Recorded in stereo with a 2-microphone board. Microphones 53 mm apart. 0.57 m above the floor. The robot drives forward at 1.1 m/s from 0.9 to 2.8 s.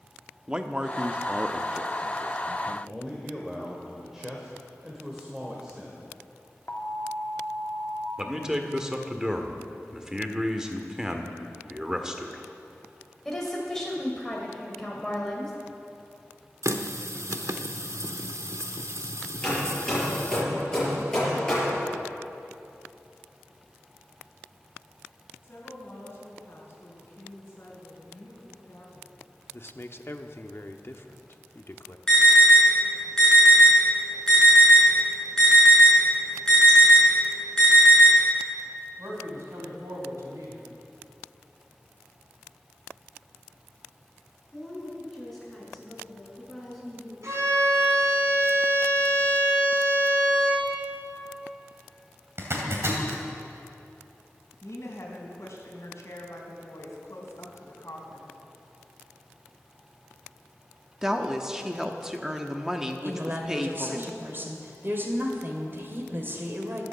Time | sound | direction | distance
0.5 | a man speaking | 20° right (ahead or behind) | 0.8 m
6.7 | an alarm | 35° left (ahead or behind) | 1.6 m
8.2 | a man speaking | 15° right (ahead or behind) | 1.5 m
13.2 | a woman speaking | 10° left (ahead or behind) | 2.5 m
16.6 | a running tap | 65° right (ahead or behind) | 0.8 m
19.4 | hammering | 15° left (ahead or behind) | 7.5 m
25.4 | a woman speaking | 45° left (ahead or behind) | 6 m
29.5 | a man speaking | 45° left (ahead or behind) | 0.9 m
32.1 | an alarm | 15° left (ahead or behind) | 6 m
39.0 | a man speaking | 60° right (ahead or behind) | 4.5 m
44.5 | a woman speaking | 10° left (ahead or behind) | 6.5 m
47.2 | a violin | 60° right (ahead or behind) | 4.5 m
52.4 | a zipper | 55° right (ahead or behind) | 2.5 m
54.6 | a woman speaking | 60° left (ahead or behind) | 4 m
61.0 | a woman speaking | 10° right (ahead or behind) | 1.1 m
63.0 | a woman speaking | 45° right (ahead or behind) | 2 m